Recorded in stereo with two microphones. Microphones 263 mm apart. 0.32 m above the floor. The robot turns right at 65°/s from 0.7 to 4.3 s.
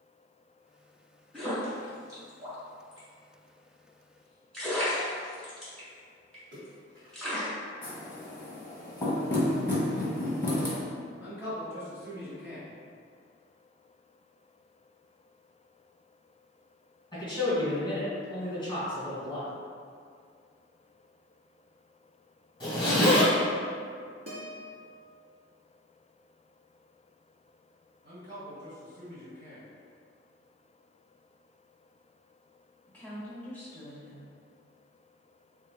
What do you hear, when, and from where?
1.3 s a splash: 5° left (ahead or behind), 1.6 m; by 7.5 s centre (ahead or behind), 1.6 m
6.5 s a splash: 45° right (ahead or behind), 1.7 m
7.8 s knocking: 15° left (ahead or behind), 1.3 m
11.2 s a man speaking: 10° right (ahead or behind), 1.2 m
17.1 s a man speaking: 15° left (ahead or behind), 1.4 m
22.6 s a zipper: 15° left (ahead or behind), 1.5 m
24.3 s a guitar: 70° right (ahead or behind), 1.1 m
28.0 s a man speaking: 40° right (ahead or behind), 1.9 m
32.9 s a woman speaking: 5° left (ahead or behind), 0.9 m